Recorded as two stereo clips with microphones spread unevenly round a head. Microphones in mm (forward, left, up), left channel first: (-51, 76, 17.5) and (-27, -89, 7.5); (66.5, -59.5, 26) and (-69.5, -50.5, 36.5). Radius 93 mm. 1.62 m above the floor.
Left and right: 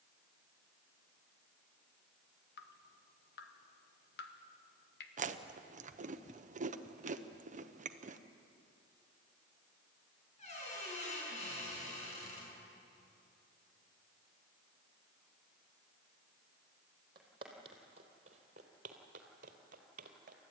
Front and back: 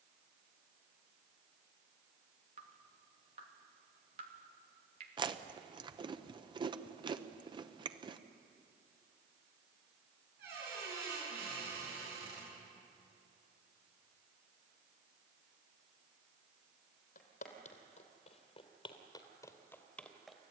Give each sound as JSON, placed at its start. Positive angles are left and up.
{"t": 2.6, "sound": "dripping", "azimuth_deg": 115, "distance_m": 1.5}
{"t": 5.2, "sound": "chewing", "azimuth_deg": -125, "distance_m": 1.0}
{"t": 10.4, "sound": "a squeak", "azimuth_deg": 145, "distance_m": 8.0}
{"t": 17.1, "sound": "footsteps", "azimuth_deg": -15, "distance_m": 3.0}